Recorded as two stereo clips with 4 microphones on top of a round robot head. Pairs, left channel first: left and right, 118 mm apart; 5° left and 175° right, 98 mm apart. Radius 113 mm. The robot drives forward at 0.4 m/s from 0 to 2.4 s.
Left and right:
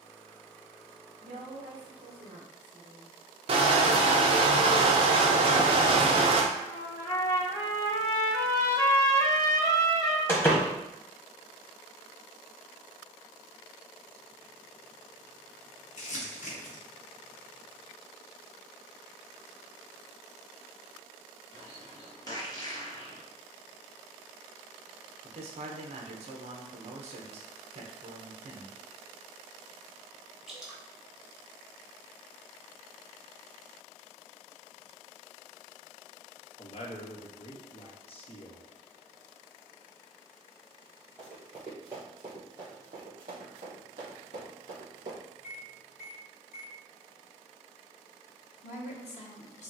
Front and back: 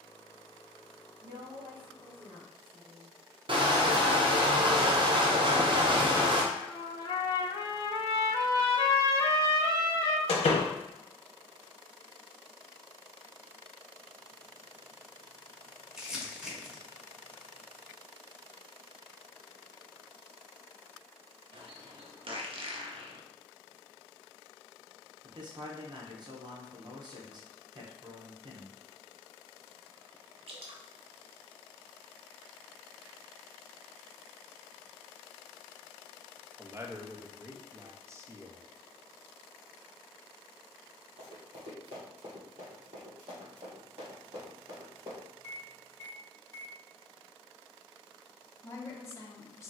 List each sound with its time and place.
1.2 s a woman speaking: 115° right, 1.0 m; by 3.1 s 135° right, 1.3 m
3.5 s crushing: 135° right, 0.6 m
6.5 s a trumpet: 50° left, 1.7 m
10.3 s a door slam: 20° left, 0.9 m
16.0 s crumpling: 100° left, 1.3 m
21.5 s a bird: 155° left, 0.8 m
25.2 s a man speaking: 125° right, 0.7 m
30.5 s dripping: 175° right, 0.8 m
36.6 s a man speaking: 125° left, 0.9 m
41.2 s running footsteps: 175° right, 2 m; by 45.2 s 125° right, 3 m
45.4 s a microwave: 65° left, 1.4 m
48.6 s a woman speaking: 65° left, 1.0 m